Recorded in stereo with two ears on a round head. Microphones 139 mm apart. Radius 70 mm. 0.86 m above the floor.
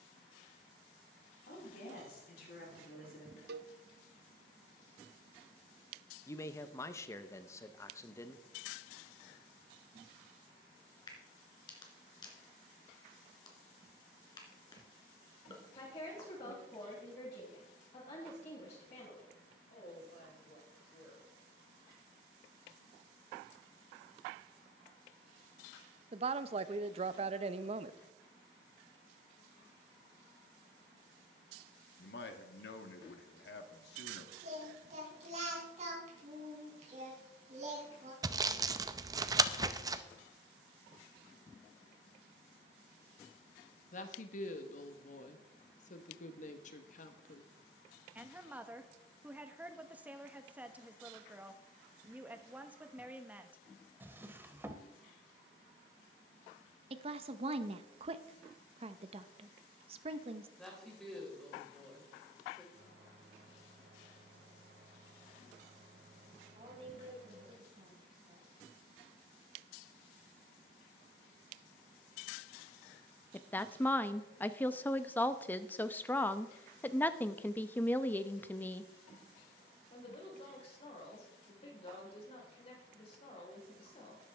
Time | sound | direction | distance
1.5 | a woman speaking | 60° left (ahead or behind) | 7 m
3.5 | a cowbell | 65° right (ahead or behind) | 0.6 m
6.3 | a man speaking | 15° left (ahead or behind) | 0.7 m
11.1 | a crack | 25° left (ahead or behind) | 2.5 m
15.8 | a woman speaking | 40° left (ahead or behind) | 5 m
19.7 | a woman speaking | 80° left | 6 m
26.1 | a woman speaking | 40° right (ahead or behind) | 0.5 m
32.0 | a man speaking | 70° left (ahead or behind) | 1.3 m
34.4 | singing | 45° right (ahead or behind) | 4 m
38.2 | sawing | 25° right (ahead or behind) | 0.6 m
43.9 | a woman speaking | 50° left (ahead or behind) | 1.0 m
48.1 | a woman speaking | 10° right (ahead or behind) | 0.9 m
54.0 | a drawer | 15° right (ahead or behind) | 0.9 m
56.9 | a woman speaking | 35° right (ahead or behind) | 0.8 m
60.6 | a woman speaking | 5° left (ahead or behind) | 4 m
62.7 | a microwave | 75° right (ahead or behind) | 3 m
66.5 | a woman speaking | 35° right (ahead or behind) | 4.5 m
73.3 | a woman speaking | 10° left (ahead or behind) | 0.6 m
79.9 | a woman speaking | 40° left (ahead or behind) | 4 m